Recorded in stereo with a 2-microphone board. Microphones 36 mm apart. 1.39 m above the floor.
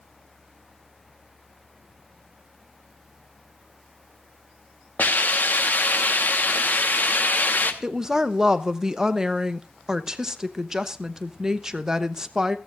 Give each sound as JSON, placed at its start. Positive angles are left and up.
{"t": 5.0, "sound": "a hiss", "side_deg": 60, "distance_m": 1.2}
{"t": 7.8, "sound": "a woman speaking", "side_deg": -15, "distance_m": 0.9}